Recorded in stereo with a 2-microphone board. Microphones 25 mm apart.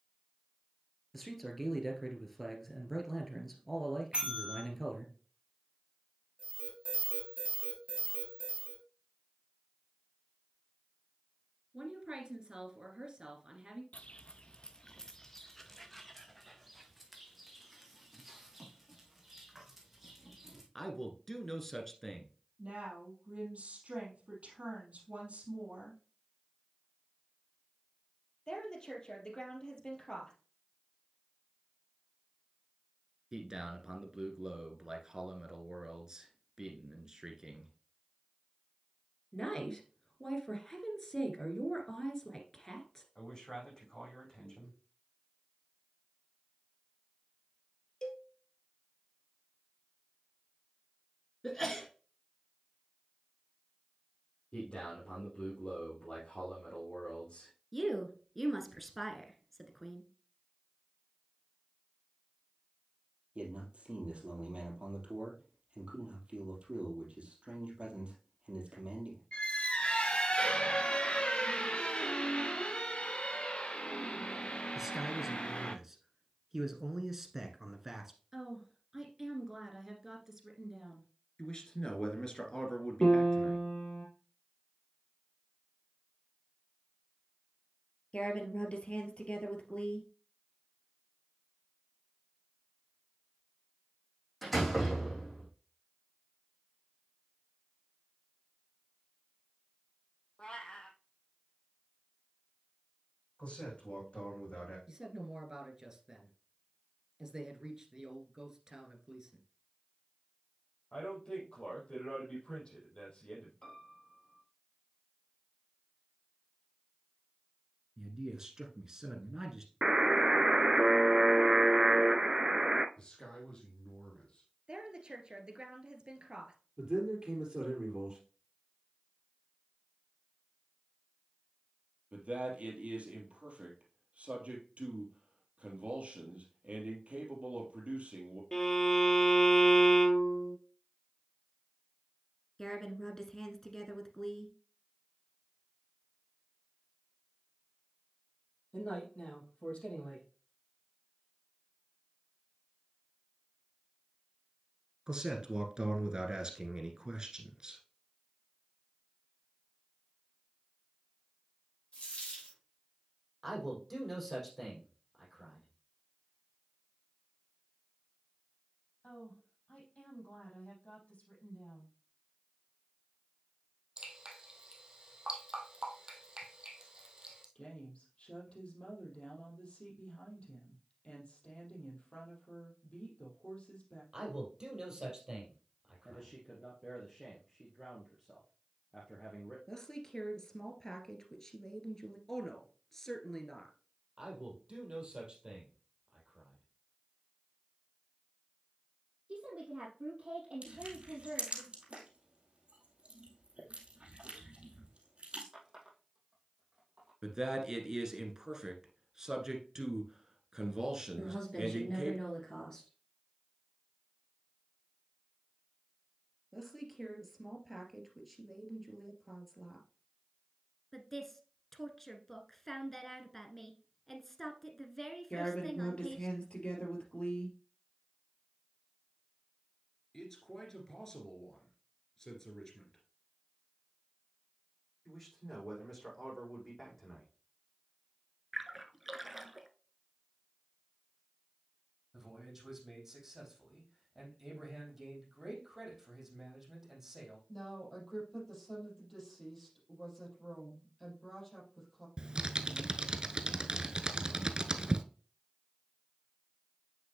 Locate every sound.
1.1 s a man speaking: 5° left (ahead or behind), 1.6 m
4.1 s a bell: 45° right (ahead or behind), 2.5 m
6.4 s an alarm: 50° right (ahead or behind), 3 m
11.7 s a woman speaking: 40° right (ahead or behind), 1.9 m
13.9 s footsteps: 65° left (ahead or behind), 0.5 m; by 20.6 s 10° right (ahead or behind), 4 m
20.8 s a man speaking: 15° left (ahead or behind), 1.2 m
22.6 s a woman speaking: 65° right (ahead or behind), 3.5 m
28.5 s a woman speaking: 40° left (ahead or behind), 2.5 m
33.3 s a man speaking: 25° right (ahead or behind), 1.3 m
39.3 s a woman speaking: 20° left (ahead or behind), 2 m
43.1 s a man speaking: 30° left (ahead or behind), 5.5 m
48.0 s a cowbell: 25° left (ahead or behind), 1.5 m
51.4 s a sneeze: 10° left (ahead or behind), 1.7 m
54.5 s a man speaking: 40° left (ahead or behind), 4 m
57.7 s a woman speaking: 5° left (ahead or behind), 1.2 m
63.4 s a man speaking: 55° right (ahead or behind), 3 m
69.3 s a squeak: 45° left (ahead or behind), 1.1 m
74.8 s a man speaking: 10° right (ahead or behind), 1.1 m
78.3 s a woman speaking: 15° right (ahead or behind), 1.7 m
81.4 s a man speaking: 35° left (ahead or behind), 1.8 m
83.0 s a piano: 5° left (ahead or behind), 2.5 m
88.1 s a woman speaking: 60° left (ahead or behind), 1.9 m
94.4 s a door slam: 5° left (ahead or behind), 4.5 m
100.4 s a cat meowing: 45° left (ahead or behind), 1.3 m
103.4 s a man speaking: 55° left (ahead or behind), 5.5 m
104.9 s a man speaking: 30° right (ahead or behind), 1.7 m
110.9 s a man speaking: 40° left (ahead or behind), 4.5 m
113.6 s a piano: 40° left (ahead or behind), 3 m
118.0 s a man speaking: 25° right (ahead or behind), 1.1 m
119.8 s a buzzer: 25° right (ahead or behind), 0.5 m
123.0 s a man speaking: 40° left (ahead or behind), 3.5 m
124.7 s a woman speaking: 40° right (ahead or behind), 1.6 m
126.8 s a man speaking: 35° right (ahead or behind), 2.5 m
132.1 s a man speaking: 65° right (ahead or behind), 2.5 m
138.5 s a violin: 20° left (ahead or behind), 0.6 m
142.6 s a woman speaking: 20° left (ahead or behind), 1.1 m
148.7 s a man speaking: 55° left (ahead or behind), 5 m
155.1 s a man speaking: 35° right (ahead or behind), 1.3 m
161.9 s a dropped coin: 50° left (ahead or behind), 5 m
163.4 s a man speaking: centre (ahead or behind), 5 m
169.0 s a woman speaking: 65° left (ahead or behind), 5.5 m
174.0 s dripping: 35° right (ahead or behind), 1.7 m
177.6 s a woman speaking: 50° left (ahead or behind), 4 m
184.1 s a man speaking: 30° right (ahead or behind), 3.5 m
186.1 s a man speaking: 15° left (ahead or behind), 1.9 m
189.7 s a woman speaking: 25° left (ahead or behind), 1.6 m
192.3 s a woman speaking: 20° left (ahead or behind), 1.4 m
194.2 s a man speaking: 40° right (ahead or behind), 3.5 m
199.3 s a woman speaking: 50° right (ahead or behind), 3 m
200.6 s crushing: 55° right (ahead or behind), 2 m
205.5 s a running tap: 30° right (ahead or behind), 3 m
207.2 s a man speaking: 25° right (ahead or behind), 1.2 m
211.2 s a woman speaking: 25° left (ahead or behind), 2 m
216.5 s a woman speaking: centre (ahead or behind), 2 m
220.9 s a woman speaking: 10° left (ahead or behind), 1.1 m
225.3 s a woman speaking: 55° left (ahead or behind), 3 m
230.1 s a man speaking: 25° left (ahead or behind), 2 m
235.1 s a man speaking: 10° left (ahead or behind), 5.5 m
238.5 s a splash: 10° right (ahead or behind), 0.8 m
242.1 s a man speaking: 15° right (ahead or behind), 4 m
247.5 s a woman speaking: 10° left (ahead or behind), 4.5 m
252.2 s typing on a keyboard: 40° right (ahead or behind), 0.5 m